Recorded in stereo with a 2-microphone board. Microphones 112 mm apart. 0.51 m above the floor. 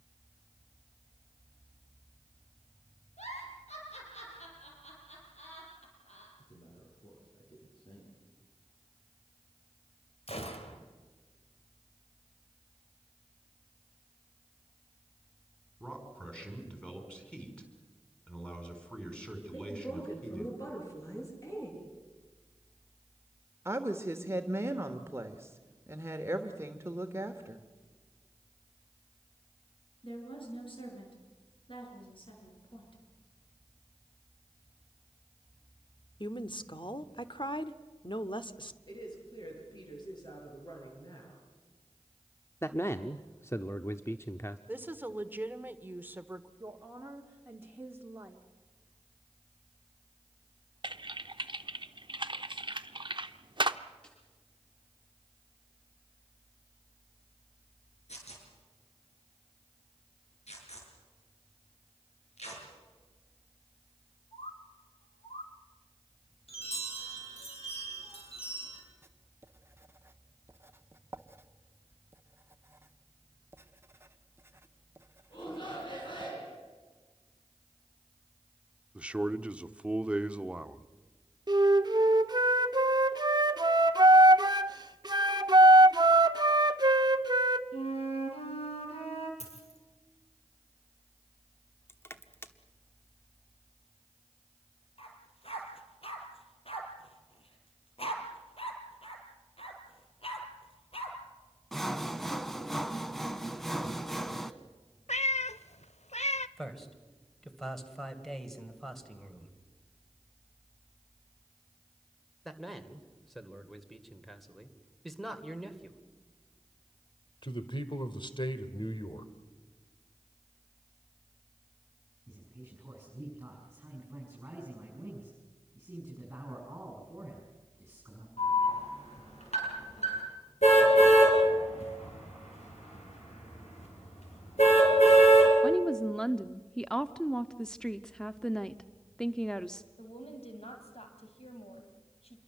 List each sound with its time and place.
3.2 s a giggle: 90° left, 7 m
6.4 s a man speaking: 50° left (ahead or behind), 8.5 m
10.3 s a gunshot: 65° left (ahead or behind), 2.5 m
15.8 s a man speaking: 10° left (ahead or behind), 5.5 m
19.5 s a woman speaking: 30° left (ahead or behind), 10 m
23.6 s a woman speaking: 25° right (ahead or behind), 1.4 m
30.0 s a woman speaking: 50° left (ahead or behind), 8 m
36.2 s a woman speaking: 45° left (ahead or behind), 1.1 m
38.9 s a woman speaking: 40° left (ahead or behind), 8.5 m
42.6 s a man speaking: 25° left (ahead or behind), 0.8 m
44.7 s a woman speaking: 15° right (ahead or behind), 1.4 m
46.6 s a woman speaking: 20° right (ahead or behind), 1.5 m
50.8 s typing on a keyboard: 45° right (ahead or behind), 0.9 m
54.0 s a snare drum: 10° left (ahead or behind), 9 m
58.1 s tearing paper: 80° left, 7 m
64.3 s a bird: 55° left (ahead or behind), 1.7 m
66.5 s a chime: 60° left (ahead or behind), 8.5 m
69.0 s writing: 20° right (ahead or behind), 1.1 m
75.3 s a shout: 45° left (ahead or behind), 6.5 m
79.0 s a man speaking: 10° right (ahead or behind), 0.9 m
81.5 s a flute: 40° right (ahead or behind), 0.9 m
87.7 s a flute: 65° left (ahead or behind), 4 m
89.4 s a dropped coin: 80° left, 4.5 m
91.9 s crushing: 20° left (ahead or behind), 1.2 m
95.0 s a dog barking: 60° left (ahead or behind), 3 m
101.7 s sawing: centre (ahead or behind), 1.1 m
105.1 s a cat meowing: 85° left, 0.6 m
106.6 s a man speaking: 5° left (ahead or behind), 3 m
112.5 s a man speaking: centre (ahead or behind), 2 m
117.4 s a man speaking: 45° left (ahead or behind), 1.8 m
122.3 s a man speaking: 20° right (ahead or behind), 6 m
128.4 s an alarm: 80° left, 8.5 m
130.6 s a car horn: 85° left, 6 m
135.6 s a woman speaking: 5° left (ahead or behind), 0.6 m
140.0 s a woman speaking: 65° left (ahead or behind), 3 m